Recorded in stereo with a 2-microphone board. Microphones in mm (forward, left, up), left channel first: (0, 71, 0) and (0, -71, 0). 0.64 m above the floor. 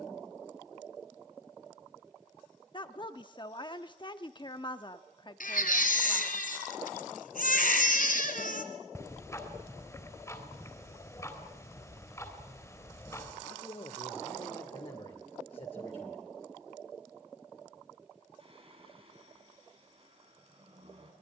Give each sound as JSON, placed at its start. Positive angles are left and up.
{"t": 2.7, "sound": "a woman speaking", "side_deg": 35, "distance_m": 1.0}
{"t": 5.4, "sound": "a baby crying", "side_deg": 85, "distance_m": 2.0}
{"t": 8.9, "sound": "ticking", "side_deg": 20, "distance_m": 3.5}
{"t": 13.4, "sound": "a man speaking", "side_deg": 45, "distance_m": 2.5}
{"t": 18.4, "sound": "singing", "side_deg": -45, "distance_m": 5.0}